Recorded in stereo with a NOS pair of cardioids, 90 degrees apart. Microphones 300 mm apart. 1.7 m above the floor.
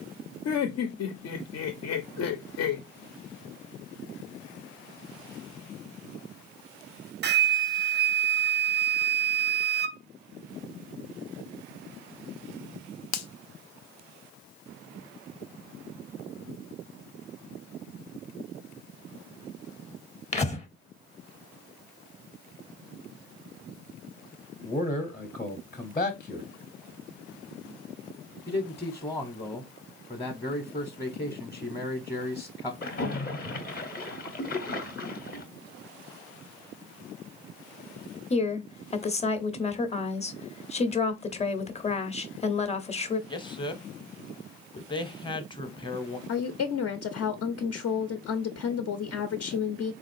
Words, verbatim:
Warner, I called, come back here. He didn't teach long, though. For that very first vacation, she married Jerry's couple. Here, at the sight which met her eyes, she dropped the tray with a crash and let off a shriek. Yes, sir. But they had to repair one. Are you ignorant of how uncontrolled and undependable the average human being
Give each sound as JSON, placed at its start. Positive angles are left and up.
{"t": 0.5, "sound": "laughter", "azimuth_deg": 60, "distance_m": 0.7}
{"t": 7.2, "sound": "a flute", "azimuth_deg": -35, "distance_m": 0.6}
{"t": 13.1, "sound": "a finger snap", "azimuth_deg": 65, "distance_m": 0.7}
{"t": 20.3, "sound": "breathing", "azimuth_deg": 25, "distance_m": 0.9}
{"t": 24.6, "sound": "a man speaking", "azimuth_deg": 25, "distance_m": 0.9}
{"t": 28.5, "sound": "a man speaking", "azimuth_deg": 10, "distance_m": 0.8}
{"t": 32.8, "sound": "a splash", "azimuth_deg": 30, "distance_m": 0.9}
{"t": 38.3, "sound": "a woman speaking", "azimuth_deg": 20, "distance_m": 0.8}
{"t": 43.3, "sound": "a man speaking", "azimuth_deg": 15, "distance_m": 0.9}
{"t": 46.3, "sound": "a woman speaking", "azimuth_deg": 55, "distance_m": 0.7}